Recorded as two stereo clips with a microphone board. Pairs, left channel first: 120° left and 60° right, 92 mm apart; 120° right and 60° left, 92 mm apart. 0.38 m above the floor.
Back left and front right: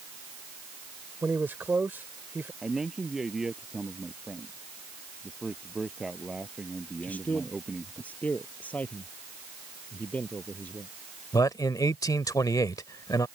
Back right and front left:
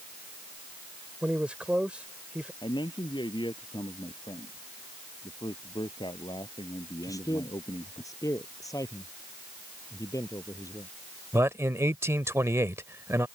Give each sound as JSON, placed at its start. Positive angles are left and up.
{"t": 1.2, "sound": "a man speaking", "azimuth_deg": -10}
{"t": 2.6, "sound": "a man speaking", "azimuth_deg": -145}
{"t": 7.0, "sound": "a man speaking", "azimuth_deg": -170}
{"t": 11.3, "sound": "a man speaking", "azimuth_deg": 105}